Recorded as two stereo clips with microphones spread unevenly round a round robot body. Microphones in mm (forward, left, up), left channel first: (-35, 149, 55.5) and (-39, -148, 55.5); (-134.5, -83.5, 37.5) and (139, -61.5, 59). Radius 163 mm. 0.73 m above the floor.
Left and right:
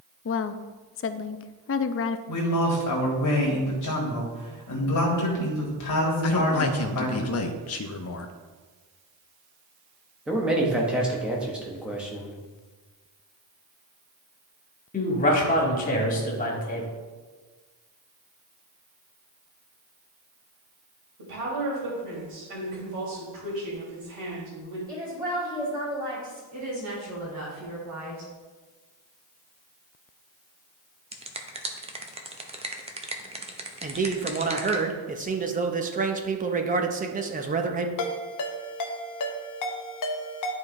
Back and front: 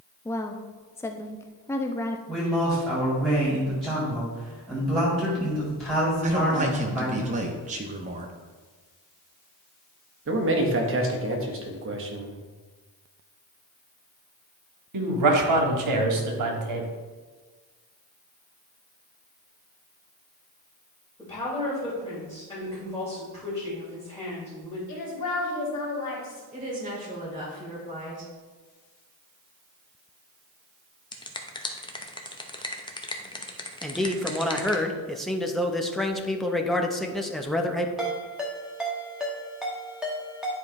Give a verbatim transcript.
Well, said Link, rather We gratifying. lost our way in the jungle and blundered into the palace I don't like garden him to by be late, mistake. she remarked. There were many fantastic answers to the question. Two rush-bottom chairs stood by the table. The pallor of the prince and the convulsive twitching of his hands and lips. It is well he is not alive to s- It is natural enough, he replied. Indeed, from what I heard, it seemed as though this strange people regarded sickness as rather a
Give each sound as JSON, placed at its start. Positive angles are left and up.
{"t": 0.2, "sound": "a woman speaking", "azimuth_deg": 115, "distance_m": 0.5}
{"t": 2.3, "sound": "a man speaking", "azimuth_deg": 100, "distance_m": 1.8}
{"t": 6.2, "sound": "a man speaking", "azimuth_deg": 70, "distance_m": 0.8}
{"t": 10.3, "sound": "a man speaking", "azimuth_deg": -5, "distance_m": 1.4}
{"t": 14.9, "sound": "a man speaking", "azimuth_deg": 25, "distance_m": 1.4}
{"t": 21.2, "sound": "a woman speaking", "azimuth_deg": -95, "distance_m": 3.0}
{"t": 24.9, "sound": "a woman speaking", "azimuth_deg": -170, "distance_m": 2.5}
{"t": 26.5, "sound": "a woman speaking", "azimuth_deg": -55, "distance_m": 2.5}
{"t": 31.1, "sound": "a finger snap", "azimuth_deg": -135, "distance_m": 0.9}
{"t": 33.8, "sound": "a man speaking", "azimuth_deg": -95, "distance_m": 0.8}
{"t": 38.0, "sound": "a ringtone", "azimuth_deg": 95, "distance_m": 1.0}